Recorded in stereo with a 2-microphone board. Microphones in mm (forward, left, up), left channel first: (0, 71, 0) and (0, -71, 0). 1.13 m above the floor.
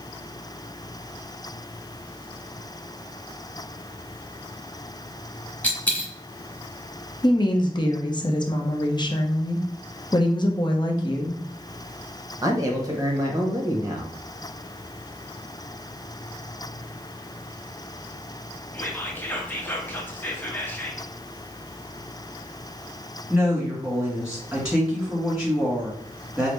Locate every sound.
5.6 s a dropped coin: 10° left (ahead or behind), 1.5 m
7.2 s a woman speaking: 30° left (ahead or behind), 0.7 m
12.4 s a man speaking: 25° right (ahead or behind), 1.1 m
18.7 s whispering: 15° left (ahead or behind), 0.8 m
23.3 s a woman speaking: 5° right (ahead or behind), 2 m